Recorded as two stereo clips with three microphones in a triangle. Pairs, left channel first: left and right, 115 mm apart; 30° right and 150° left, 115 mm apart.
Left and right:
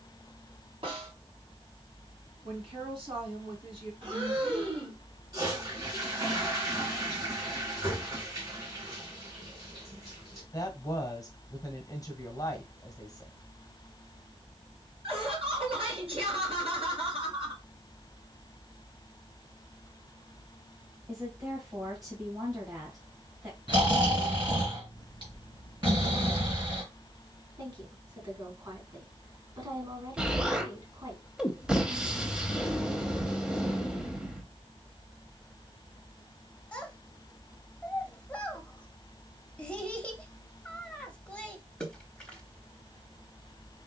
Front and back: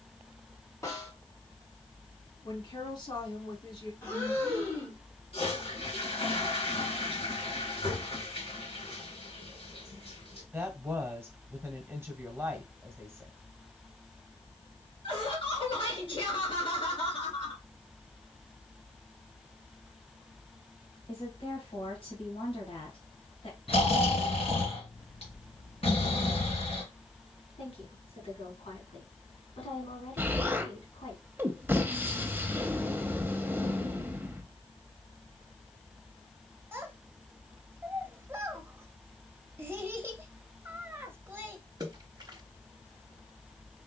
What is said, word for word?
When Carol saw him with his yippee... That was within an inch of your life, as they say. Oh my God! Is it therefore to be wondered at that... Thank you, said the girl quietly, but I am already paid quite...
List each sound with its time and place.
0.8 s a snare drum: 85° right, 1.8 m
2.4 s a woman speaking: 70° right, 2 m
4.0 s breathing: 95° right, 2 m
5.3 s a toilet flushing: 45° right, 2.5 m
10.5 s a woman speaking: 105° left, 1.3 m
15.0 s laughter: 65° right, 2.5 m
21.1 s a woman speaking: 45° right, 1.5 m
23.7 s snoring: 50° right, 2 m
27.6 s a woman speaking: 45° right, 2.5 m
30.2 s an explosion: 160° right, 0.7 m
36.7 s a child speaking: 150° left, 0.8 m
41.8 s a splash: 165° left, 0.8 m